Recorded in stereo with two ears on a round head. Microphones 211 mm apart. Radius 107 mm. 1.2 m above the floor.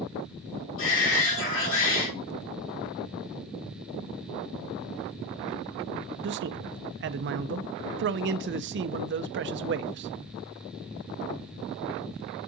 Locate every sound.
0.8 s a shout: 60° left (ahead or behind), 3.5 m
6.2 s a man speaking: 50° right (ahead or behind), 0.5 m